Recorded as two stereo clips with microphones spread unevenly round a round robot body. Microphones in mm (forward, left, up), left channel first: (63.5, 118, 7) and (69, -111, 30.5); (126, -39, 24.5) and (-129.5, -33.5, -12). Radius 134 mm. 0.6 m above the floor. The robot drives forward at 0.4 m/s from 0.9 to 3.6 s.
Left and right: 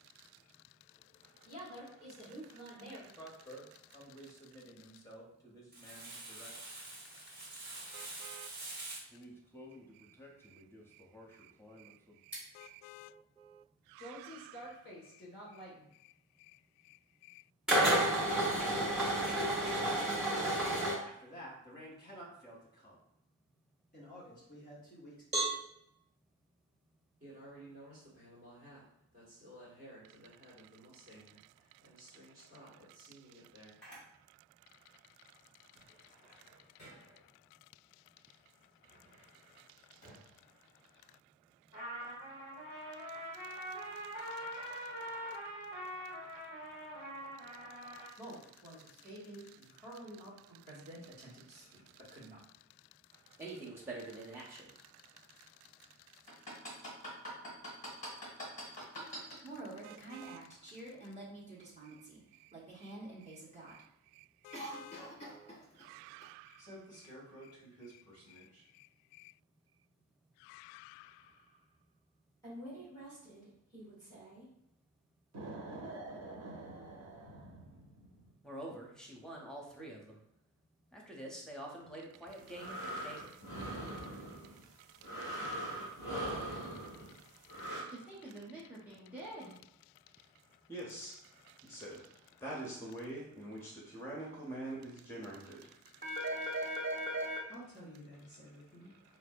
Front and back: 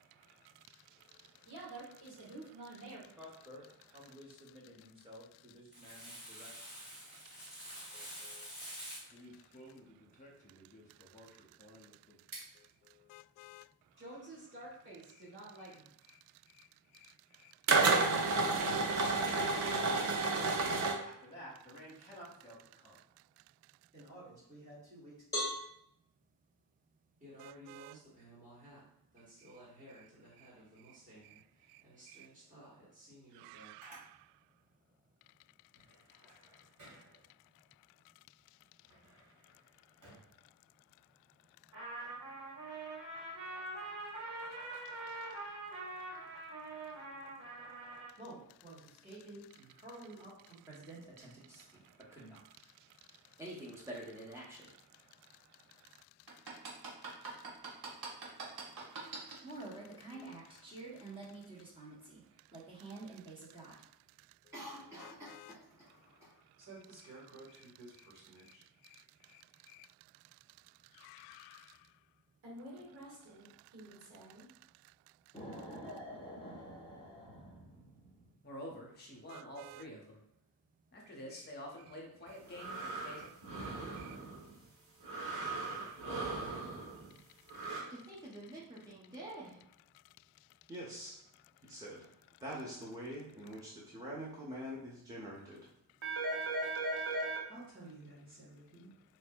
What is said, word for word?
The other is a lukewarm mayor. Prosper, humbly submitting himself to this man's direction. He needs clothing to protect him against the harsher climate. Jonesy's dark face did not lighten. After that, the rain cannot fail to come. In August, we had two weeks. He had already noticed the Panama hat that still had hair to the head of the Mustang, and a strange thought had seen it there. Bo was escaping and hurling up from the president, attempted to speak, but could not. Anything was better than inaction. Moreover, the kind act cheered and led me through despondency, like the hand and face of God. Said the Scarecrow to his personage. And when it rested, he would say. Moreover, she won all three of them. After this, they often played a quiet game of dictator. To think of the vicar being dead. Yes, he said, that is the way in which the tyrannical man is generated. I'll tell you, Daddy said with me.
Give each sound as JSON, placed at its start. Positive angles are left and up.
{"t": 1.4, "sound": "a woman speaking", "azimuth_deg": 160, "distance_m": 1.6}
{"t": 3.2, "sound": "a man speaking", "azimuth_deg": 120, "distance_m": 0.6}
{"t": 5.7, "sound": "crumpling", "azimuth_deg": -110, "distance_m": 1.1}
{"t": 9.1, "sound": "a man speaking", "azimuth_deg": 40, "distance_m": 0.6}
{"t": 12.3, "sound": "scissors", "azimuth_deg": -165, "distance_m": 1.8}
{"t": 14.0, "sound": "a woman speaking", "azimuth_deg": 135, "distance_m": 1.6}
{"t": 17.7, "sound": "a drill", "azimuth_deg": 180, "distance_m": 0.5}
{"t": 21.1, "sound": "a man speaking", "azimuth_deg": 85, "distance_m": 0.8}
{"t": 23.9, "sound": "a man speaking", "azimuth_deg": 130, "distance_m": 1.6}
{"t": 25.3, "sound": "a cowbell", "azimuth_deg": -80, "distance_m": 1.1}
{"t": 27.2, "sound": "a man speaking", "azimuth_deg": -135, "distance_m": 1.4}
{"t": 33.8, "sound": "a camera shutter", "azimuth_deg": 170, "distance_m": 1.1}
{"t": 35.8, "sound": "a cupboard door", "azimuth_deg": 160, "distance_m": 1.5}
{"t": 41.7, "sound": "a trumpet", "azimuth_deg": 160, "distance_m": 1.6}
{"t": 48.2, "sound": "a man speaking", "azimuth_deg": -175, "distance_m": 1.4}
{"t": 50.7, "sound": "a man speaking", "azimuth_deg": -120, "distance_m": 1.0}
{"t": 53.4, "sound": "a man speaking", "azimuth_deg": -165, "distance_m": 0.6}
{"t": 56.3, "sound": "hammering", "azimuth_deg": 155, "distance_m": 0.9}
{"t": 59.4, "sound": "a woman speaking", "azimuth_deg": -140, "distance_m": 1.1}
{"t": 64.5, "sound": "a cough", "azimuth_deg": 120, "distance_m": 1.1}
{"t": 66.6, "sound": "a man speaking", "azimuth_deg": 165, "distance_m": 2.0}
{"t": 72.4, "sound": "a woman speaking", "azimuth_deg": 165, "distance_m": 1.5}
{"t": 75.3, "sound": "an explosion", "azimuth_deg": -75, "distance_m": 0.7}
{"t": 78.4, "sound": "a man speaking", "azimuth_deg": 20, "distance_m": 0.6}
{"t": 82.3, "sound": "breathing", "azimuth_deg": 170, "distance_m": 1.9}
{"t": 87.9, "sound": "a woman speaking", "azimuth_deg": 180, "distance_m": 0.6}
{"t": 90.7, "sound": "a man speaking", "azimuth_deg": 140, "distance_m": 0.6}
{"t": 96.0, "sound": "a phone ringing", "azimuth_deg": -150, "distance_m": 0.8}
{"t": 97.5, "sound": "a woman speaking", "azimuth_deg": 140, "distance_m": 1.6}